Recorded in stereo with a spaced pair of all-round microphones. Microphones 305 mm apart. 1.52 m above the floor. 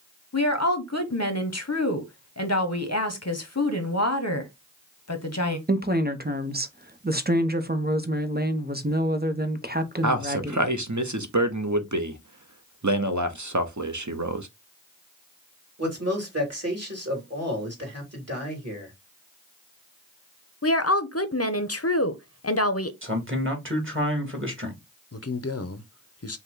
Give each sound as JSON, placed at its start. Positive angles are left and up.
{"t": 0.3, "sound": "a woman speaking", "side_deg": 55, "distance_m": 1.1}
{"t": 5.7, "sound": "a woman speaking", "side_deg": -30, "distance_m": 0.7}
{"t": 10.0, "sound": "a man speaking", "side_deg": -70, "distance_m": 0.8}
{"t": 15.8, "sound": "a man speaking", "side_deg": -55, "distance_m": 2.5}
{"t": 20.6, "sound": "a woman speaking", "side_deg": 50, "distance_m": 0.6}
{"t": 23.0, "sound": "a man speaking", "side_deg": -40, "distance_m": 1.7}
{"t": 25.1, "sound": "a man speaking", "side_deg": 50, "distance_m": 0.7}